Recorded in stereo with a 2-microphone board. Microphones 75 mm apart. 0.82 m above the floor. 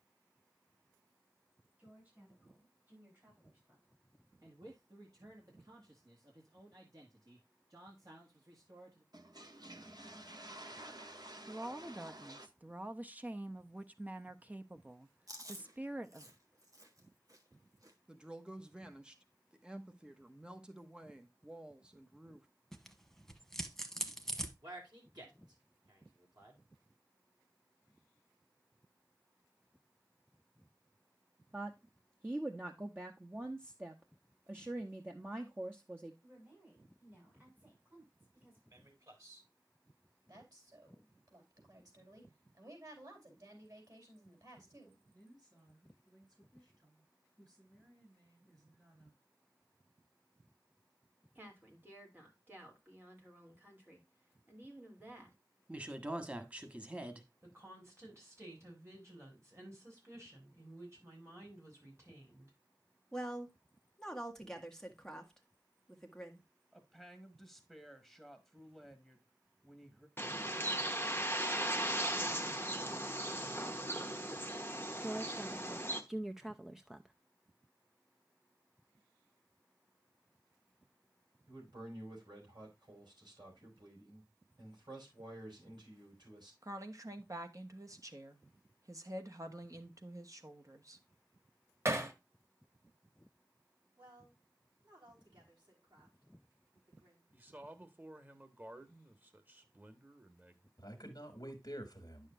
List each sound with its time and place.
1.8 s a woman speaking: 25° right (ahead or behind), 7 m; by 3.9 s 35° right (ahead or behind), 8 m
4.4 s a man speaking: 55° right (ahead or behind), 1.8 m
9.1 s a toilet flushing: 65° right (ahead or behind), 1.0 m
11.5 s a woman speaking: 20° right (ahead or behind), 0.6 m
15.3 s chewing: 50° right (ahead or behind), 1.5 m
18.1 s a woman speaking: 10° right (ahead or behind), 1.0 m
22.7 s tearing paper: 5° left (ahead or behind), 0.9 m
24.6 s a man speaking: 65° right (ahead or behind), 4 m
31.5 s a woman speaking: 25° right (ahead or behind), 0.9 m
36.2 s a woman speaking: 30° right (ahead or behind), 5.5 m
38.7 s a man speaking: 60° right (ahead or behind), 4.5 m
40.3 s a woman speaking: 55° right (ahead or behind), 4 m
45.1 s a woman speaking: 60° right (ahead or behind), 8.5 m
51.4 s a woman speaking: 30° right (ahead or behind), 3 m
55.7 s a woman speaking: 20° right (ahead or behind), 1.5 m
57.4 s a woman speaking: 40° right (ahead or behind), 5 m
63.1 s a woman speaking: 5° left (ahead or behind), 1.6 m
66.7 s a woman speaking: 10° right (ahead or behind), 1.3 m
70.2 s a bird: 30° left (ahead or behind), 1.0 m
75.0 s a woman speaking: 5° right (ahead or behind), 0.6 m
81.5 s a man speaking: 75° right (ahead or behind), 6 m
86.6 s a woman speaking: 45° right (ahead or behind), 1.2 m
91.8 s hammering: 35° right (ahead or behind), 1.1 m
94.0 s a woman speaking: 75° right (ahead or behind), 4.5 m
97.3 s a man speaking: 25° right (ahead or behind), 1.3 m
100.8 s a man speaking: 60° left (ahead or behind), 1.7 m